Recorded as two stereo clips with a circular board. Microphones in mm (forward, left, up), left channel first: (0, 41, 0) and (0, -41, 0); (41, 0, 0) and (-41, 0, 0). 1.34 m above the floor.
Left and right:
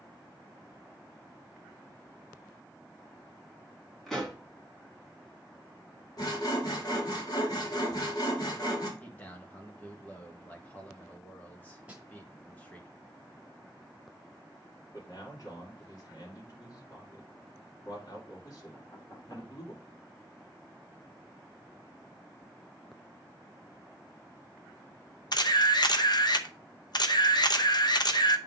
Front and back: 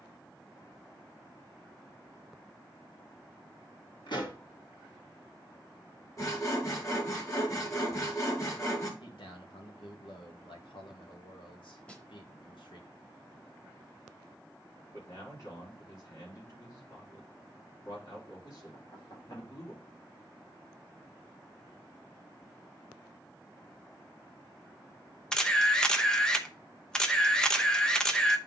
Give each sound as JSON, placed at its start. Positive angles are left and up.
{"t": 4.1, "sound": "a pop", "azimuth_deg": 5, "distance_m": 2.5}
{"t": 6.2, "sound": "sawing", "azimuth_deg": 50, "distance_m": 2.0}
{"t": 9.0, "sound": "a man speaking", "azimuth_deg": 20, "distance_m": 1.7}
{"t": 11.9, "sound": "a snare drum", "azimuth_deg": -55, "distance_m": 1.2}
{"t": 14.9, "sound": "a man speaking", "azimuth_deg": 45, "distance_m": 3.0}
{"t": 18.7, "sound": "knocking", "azimuth_deg": 40, "distance_m": 5.0}
{"t": 25.3, "sound": "a camera shutter", "azimuth_deg": 80, "distance_m": 0.7}